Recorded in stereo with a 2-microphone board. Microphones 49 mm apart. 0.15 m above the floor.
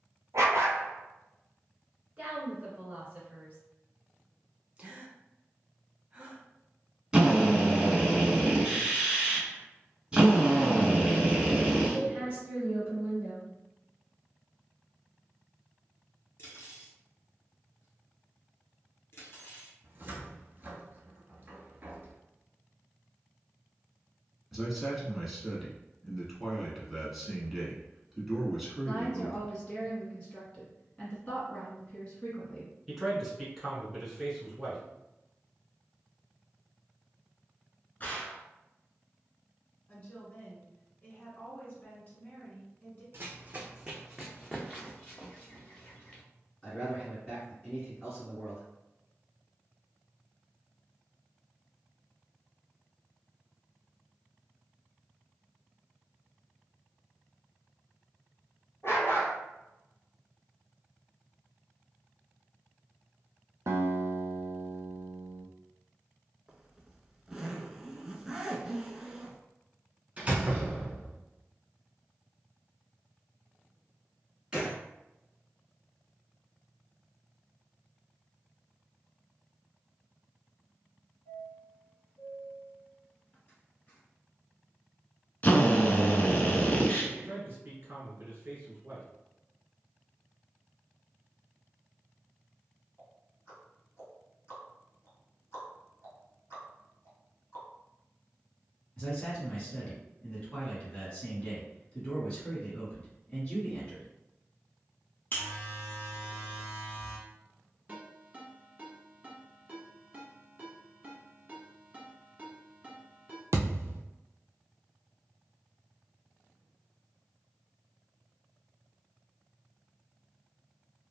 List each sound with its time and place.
0.3 s a dog barking: 75° right (ahead or behind), 0.9 m
2.2 s a woman speaking: 30° right (ahead or behind), 1.4 m
4.8 s a gasp: 25° right (ahead or behind), 0.6 m
7.1 s a drill: 20° right (ahead or behind), 0.9 m
11.9 s a woman speaking: 20° right (ahead or behind), 1.8 m
16.4 s cutlery clinking: 50° left (ahead or behind), 1.6 m
19.8 s a cupboard door: 45° right (ahead or behind), 0.6 m
24.5 s a man speaking: 5° right (ahead or behind), 1.1 m
28.9 s a woman speaking: 25° left (ahead or behind), 1.4 m
32.9 s a man speaking: centre (ahead or behind), 1.3 m
38.0 s a gunshot: 35° left (ahead or behind), 0.7 m
39.9 s a woman speaking: 25° left (ahead or behind), 1.3 m
43.1 s running footsteps: 45° right (ahead or behind), 0.6 m; by 46.2 s 30° left (ahead or behind), 1.7 m
46.6 s a man speaking: 10° left (ahead or behind), 1.5 m
58.8 s a dog barking: 50° left (ahead or behind), 1.4 m
63.7 s a guitar: 75° right (ahead or behind), 0.8 m
66.5 s a zipper: 10° right (ahead or behind), 0.5 m
70.2 s a door slam: 25° right (ahead or behind), 1.0 m
74.5 s a gunshot: 20° right (ahead or behind), 1.2 m
81.2 s a chime: 30° left (ahead or behind), 1.5 m
85.4 s a drill: 35° left (ahead or behind), 0.6 m
87.1 s a man speaking: 40° right (ahead or behind), 1.6 m
93.0 s ticking: 50° left (ahead or behind), 2.0 m
99.0 s a man speaking: 20° left (ahead or behind), 1.0 m
105.3 s a buzzer: 45° left (ahead or behind), 1.0 m
107.9 s a ringtone: 30° right (ahead or behind), 1.2 m
113.5 s a thud: 65° right (ahead or behind), 0.5 m